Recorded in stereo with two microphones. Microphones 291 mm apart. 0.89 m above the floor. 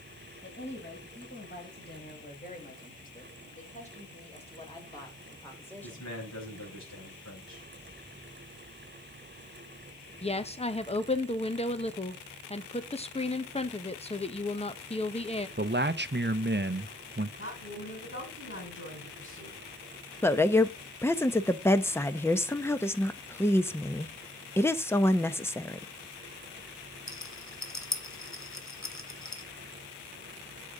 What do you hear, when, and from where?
0.4 s a woman speaking: 40° left (ahead or behind), 5 m; by 6.1 s 5° left (ahead or behind), 3 m
5.8 s a man speaking: 65° left (ahead or behind), 6 m
10.2 s a woman speaking: 20° left (ahead or behind), 1.0 m
15.6 s a man speaking: 40° right (ahead or behind), 0.7 m
17.4 s a woman speaking: 45° left (ahead or behind), 6.5 m
20.2 s a woman speaking: 10° left (ahead or behind), 0.7 m
27.1 s a rattle: 65° left (ahead or behind), 1.6 m